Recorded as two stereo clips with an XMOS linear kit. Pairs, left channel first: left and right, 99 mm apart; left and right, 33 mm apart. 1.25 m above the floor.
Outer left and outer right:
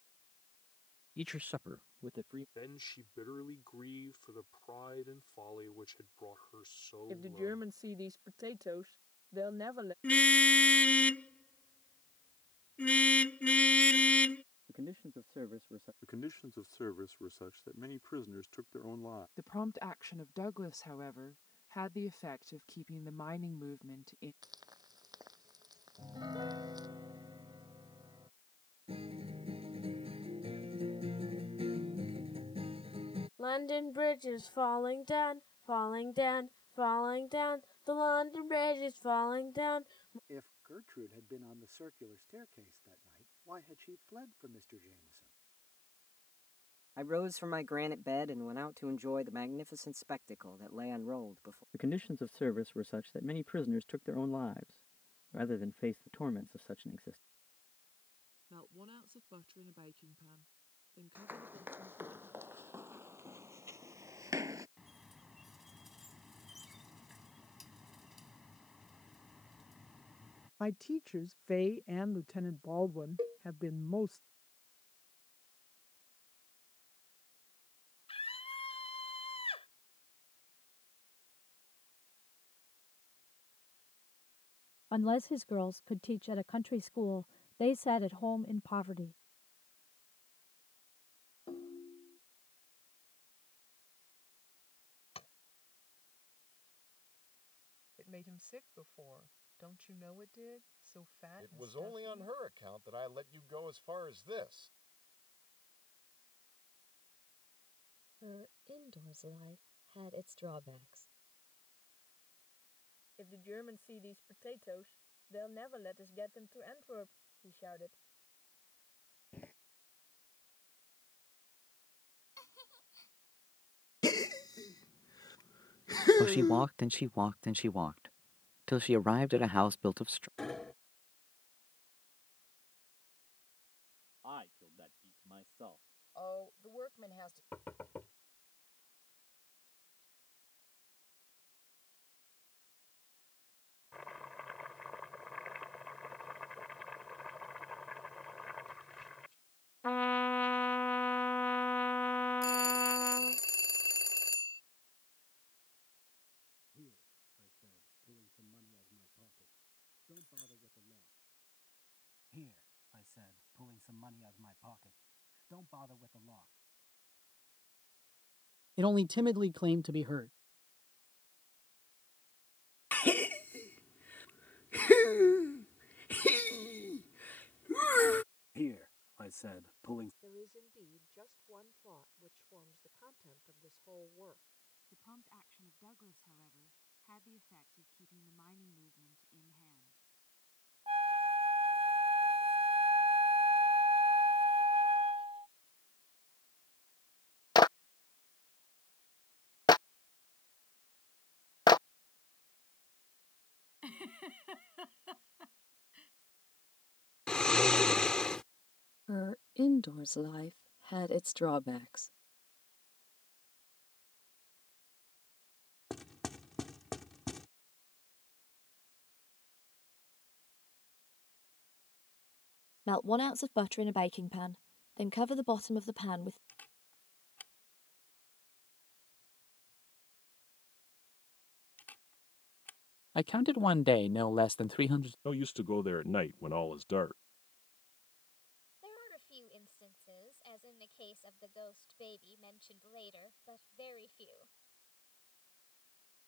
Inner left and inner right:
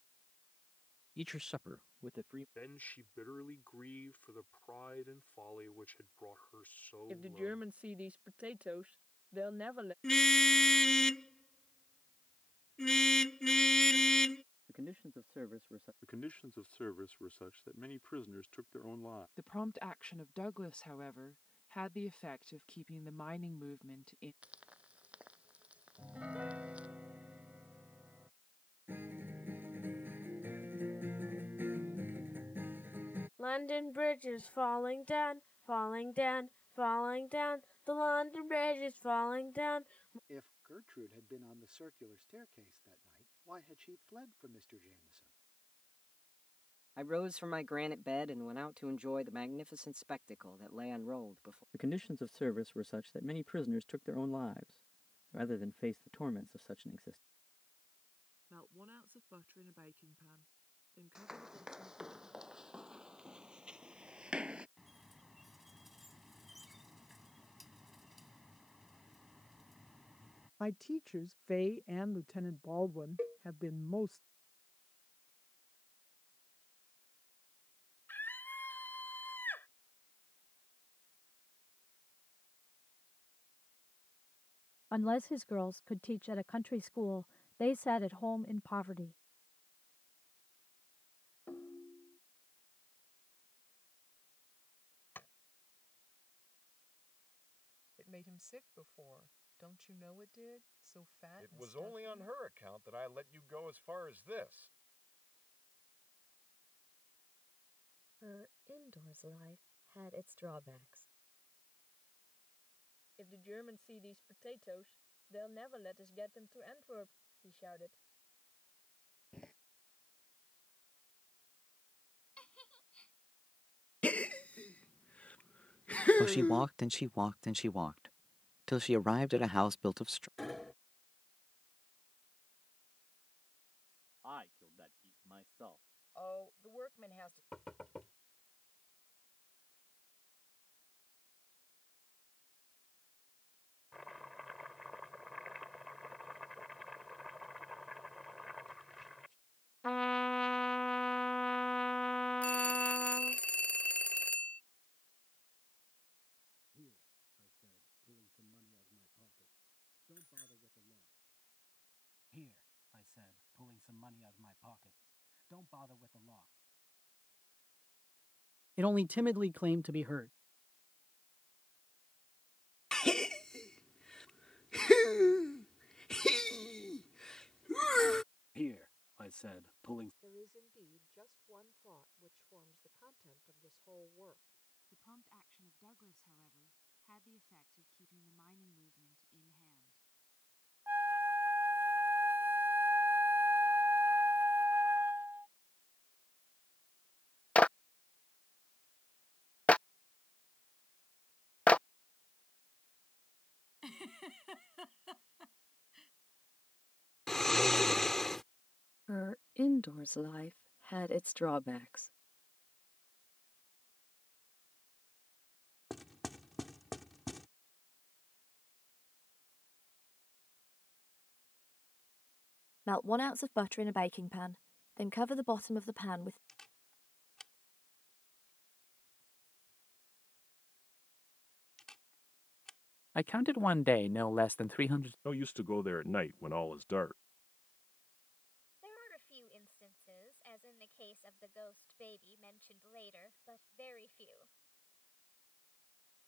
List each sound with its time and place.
1.2 s a man speaking: 15° left (ahead or behind); by 2.5 s 60° right (ahead or behind)
2.5 s a man speaking: 55° left (ahead or behind)
7.1 s a woman speaking: 40° right (ahead or behind)
10.0 s a car horn: 15° left (ahead or behind)
14.7 s a man speaking: 55° right (ahead or behind)
16.0 s a man speaking: 40° left (ahead or behind)
19.4 s a woman speaking: 35° left (ahead or behind)
24.4 s frying: 40° right (ahead or behind)
26.0 s a piano: 45° right (ahead or behind)
28.9 s a guitar: 80° right
33.4 s singing: 45° left (ahead or behind)
40.3 s a man speaking: 30° right (ahead or behind)
47.0 s a man speaking: 30° right (ahead or behind)
51.7 s a man speaking: 15° left (ahead or behind)
58.5 s a woman speaking: 65° right (ahead or behind)
61.1 s running footsteps: 20° right (ahead or behind); by 64.7 s 35° right (ahead or behind)
64.8 s a squeak: 5° right (ahead or behind)
70.6 s a woman speaking: 5° left (ahead or behind)
73.2 s a cowbell: 50° right (ahead or behind)
78.1 s a scream: 80° left
84.9 s a woman speaking: 75° left (ahead or behind)
91.5 s a ringtone: 70° left (ahead or behind)
95.2 s tapping: 85° left
98.0 s a woman speaking: 15° right (ahead or behind)
101.4 s a man speaking: 55° right (ahead or behind)
108.2 s a woman speaking: 80° right
113.2 s a woman speaking: 20° left (ahead or behind)
119.3 s a door slam: 15° left (ahead or behind)
122.4 s a giggle: 35° left (ahead or behind)
124.0 s a gasp: 40° left (ahead or behind)
126.2 s a man speaking: 15° right (ahead or behind)
130.4 s hammering: 5° left (ahead or behind)
134.2 s a man speaking: 80° right
136.2 s a woman speaking: 45° left (ahead or behind)
137.5 s knocking: 20° left (ahead or behind)
143.9 s chopping: centre (ahead or behind)
149.8 s a trumpet: 20° left (ahead or behind)
152.4 s a phone ringing: 40° left (ahead or behind)
156.7 s a man speaking: 5° left (ahead or behind)
160.2 s a bicycle bell: 65° left (ahead or behind)
162.3 s a man speaking: 25° right (ahead or behind)
168.8 s a man speaking: 50° right (ahead or behind)
172.9 s a gasp: 20° left (ahead or behind)
178.6 s a man speaking: 30° left (ahead or behind)
180.2 s a woman speaking: 5° right (ahead or behind)
184.9 s a woman speaking: 20° left (ahead or behind)
190.9 s a flute: 70° right (ahead or behind)
197.6 s a clap: 45° left (ahead or behind)
203.8 s a giggle: 15° right (ahead or behind)
207.3 s snoring: 10° left (ahead or behind)
209.1 s a woman speaking: 55° left (ahead or behind)
215.9 s knocking: centre (ahead or behind)
222.9 s a woman speaking: 90° left
226.5 s a camera shutter: 15° left (ahead or behind)
233.2 s a man speaking: 65° left (ahead or behind)
235.2 s a man speaking: 75° left (ahead or behind)
238.8 s a woman speaking: 60° left (ahead or behind)